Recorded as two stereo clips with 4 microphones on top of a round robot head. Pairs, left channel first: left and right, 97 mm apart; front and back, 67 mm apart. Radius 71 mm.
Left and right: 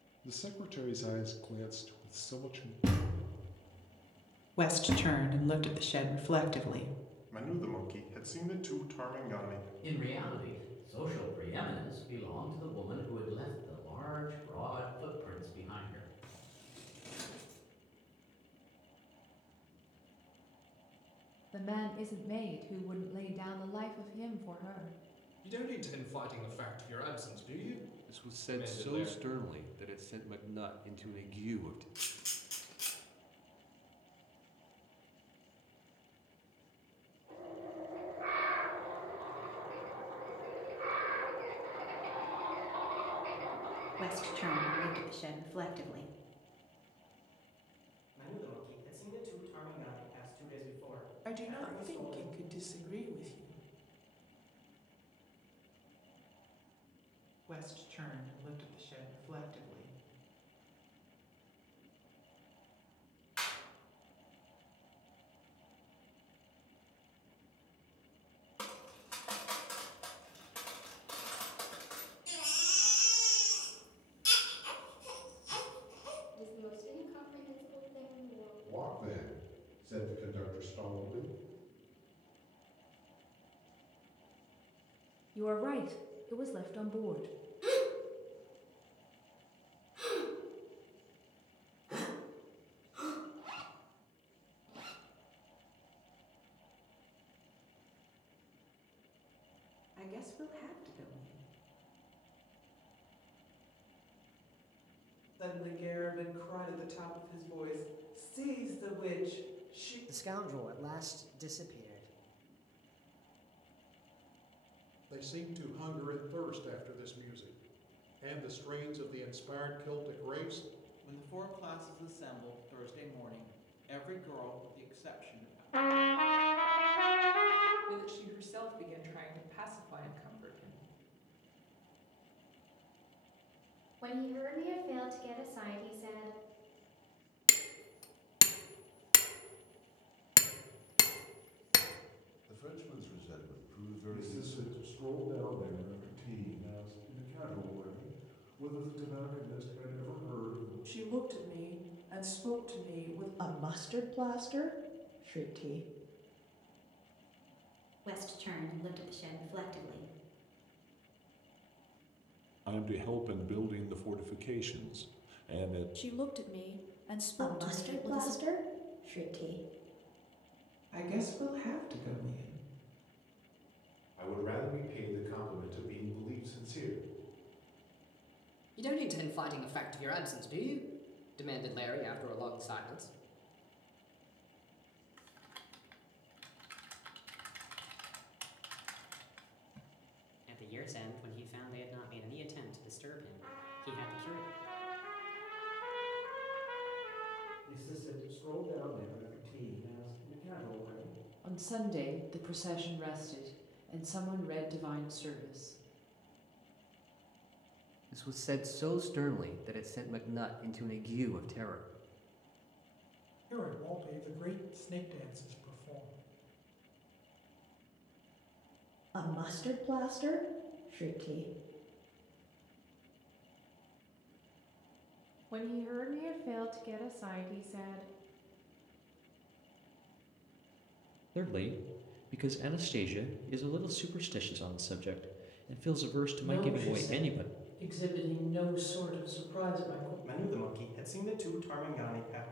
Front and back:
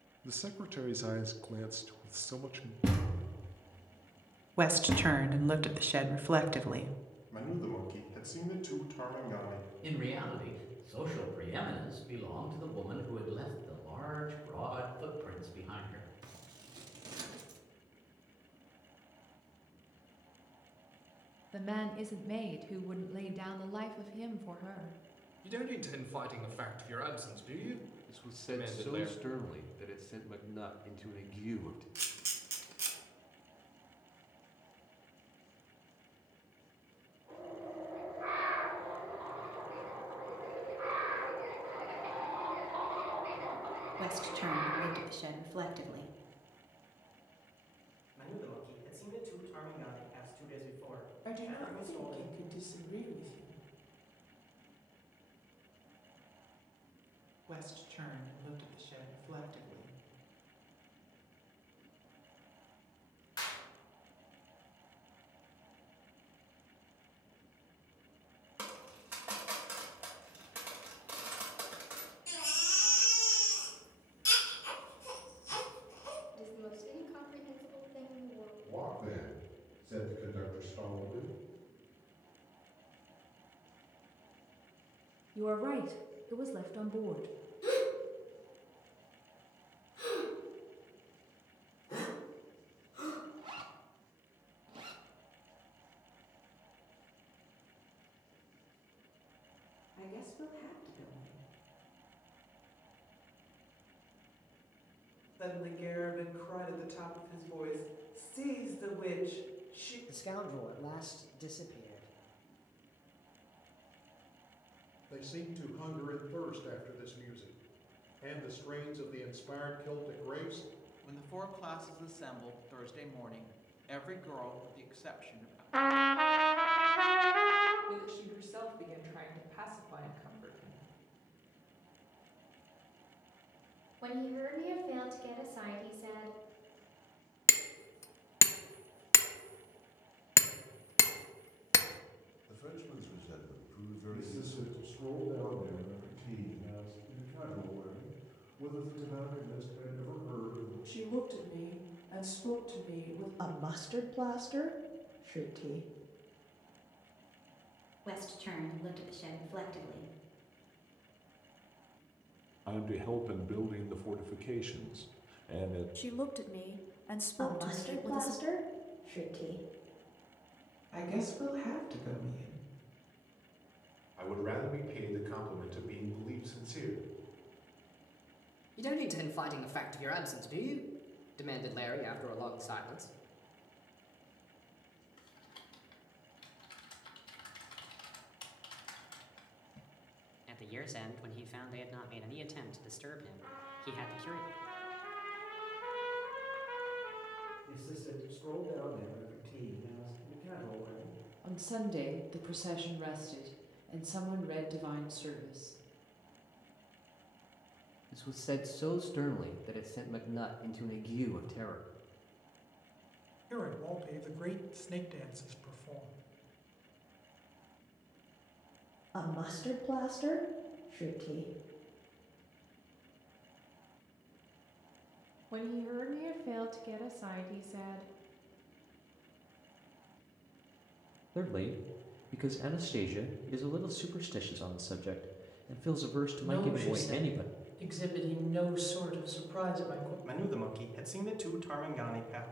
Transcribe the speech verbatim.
The secretary's eyes glanced with so much... West turned and looked at the shed reflectively. Manu the monkey had seen the two Tarmangani. In reality, social preeminence belonged to the woman who had left the large, broad footprints behind her. The man isn't made who wouldn't lay down the life of him for her. You don't intend fighting the fact of your absence, do you? This was said so Lair. sternly that it sent McNutt into an ague of... West turned and looked at the shed reflectively. Manu the monkey had seen the two Tarmangani as two days before. I do not think he could disagree with you. West turned and looked at the shed reflectively. It is the most incomprehensible thing in the world. Walk then, said the conductor stolidly. You are right. It was left on board. I guess we'll have to go in. Suddenly Garabin cried at the top of his voice, "Seize the witch! She..." The scoundrel at last disappeared. They seemed to hunger and thirst after this music, and the strains of the inspired Celtic race. When the four classes assembled Thursday morning, every girl, with the exception of Will she herself began trying to pacify and comfort him. When he heard we had failed to get a sign, he said, "The Frenchman's resentment proved very insistent to stroll down there in her tea and asked in a casual way whether the Canonicist had ever heard. She looked at me and spoke to me with a mustard plaster," shrieked he. West turned and looked at the shed reflectively. "I'm to help in building the fortifications, and it..." She looked at me and spoke a to me with a mustard plaster, shrieked he. "I guess we'll have to go in." "I would rather be paid the compliment of being believed sincere." "You don't intend fighting the fact of your absence, do you?" demanded Larry after a long silence. At the year's end, when he found they had not made any attempt to disturb him, he had the curiosity. The assistant strolled down there for tea and asked in a casual way. On Sunday, the procession rested, and someone read divine service. This was said so sternly that it sent McNutt into an ague of terror. Here at Walpay, the great snake dance is performed. "A mustard plaster?" shrieked he. When he heard we had failed to get a sign, he said, "Thirdly, because Anastasia is a little superstitious on the subject and feels averse to my no, giving away anybody." Exhibiting no sort of surprise at my question. Manu the monkey had seen the two Tarmangani path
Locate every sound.
0.2 s a man speaking: 130° left, 0.6 m
2.8 s a thud: 125° right, 1.0 m
4.6 s a woman speaking: 125° left, 0.6 m
7.3 s a man speaking: 15° left, 1.4 m
9.8 s a man speaking: 110° left, 1.8 m
16.2 s scissors: 165° left, 1.0 m
21.5 s a woman speaking: 110° left, 0.6 m
25.4 s a man speaking: 120° left, 1.2 m
28.1 s a man speaking: 75° right, 0.6 m
31.9 s a camera shutter: 150° left, 1.0 m
37.3 s a bird: 110° right, 1.7 m
44.0 s a woman speaking: 170° left, 1.0 m
48.2 s a man speaking: 60° left, 2.5 m
51.2 s a woman speaking: straight ahead, 1.4 m
57.5 s a woman speaking: 165° right, 1.6 m
63.4 s a clap: 10° left, 2.5 m
68.6 s a dropped coin: 155° left, 1.0 m
72.3 s a baby crying: 40° left, 2.5 m
76.3 s a woman speaking: 80° left, 3.5 m
78.6 s a man speaking: 130° right, 2.5 m
85.3 s a woman speaking: straight behind, 0.7 m
87.6 s a gasp: 5° right, 3 m
93.4 s a zipper: 145° right, 0.6 m
100.0 s a woman speaking: 5° right, 1.1 m
105.4 s a woman speaking: 60° left, 2.5 m
110.1 s a man speaking: 40° right, 0.6 m
115.1 s a man speaking: 60° right, 1.2 m
121.0 s a woman speaking: 80° left, 1.1 m
125.7 s a trumpet: 100° left, 0.5 m
127.9 s a woman speaking: 115° right, 1.3 m
134.0 s a woman speaking: 150° right, 1.8 m
137.5 s hammering: 45° left, 0.5 m
142.5 s a man speaking: 40° left, 1.8 m
144.1 s a man speaking: 120° right, 3 m
150.8 s a woman speaking: 25° right, 3.5 m
153.4 s a woman speaking: 135° right, 0.7 m
158.1 s a woman speaking: 80° right, 1.9 m
162.7 s a man speaking: 100° right, 0.5 m
165.9 s a woman speaking: 60° left, 0.7 m
167.4 s a woman speaking: 70° right, 1.3 m
170.9 s a woman speaking: 90° right, 2.5 m
174.2 s a man speaking: 110° left, 3 m
178.8 s a man speaking: 50° left, 1.1 m
185.2 s typing on a keyboard: 20° right, 0.6 m
190.5 s a man speaking: 80° left, 0.9 m
193.4 s a trumpet: 130° right, 1.4 m
197.7 s a man speaking: 70° left, 1.8 m
201.4 s a woman speaking: 150° right, 0.8 m
208.1 s a man speaking: 40° right, 0.5 m
213.5 s a man speaking: 85° left, 1.4 m
219.1 s a woman speaking: 70° right, 0.8 m
225.5 s a woman speaking: 155° right, 0.6 m
231.3 s a man speaking: 105° right, 0.5 m
236.4 s a woman speaking: 100° left, 3 m
240.2 s a man speaking: 105° left, 1.5 m